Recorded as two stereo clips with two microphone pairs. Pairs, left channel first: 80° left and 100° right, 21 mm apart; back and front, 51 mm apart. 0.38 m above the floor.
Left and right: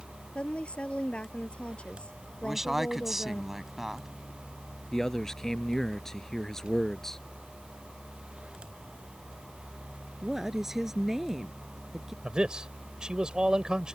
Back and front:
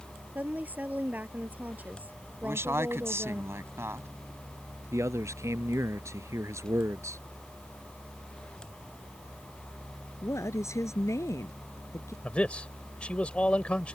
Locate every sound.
0.3 s a woman speaking: 60° left
2.4 s a woman speaking: 20° right
4.9 s a man speaking: 15° left
10.2 s a woman speaking: 170° right
12.2 s a man speaking: 120° right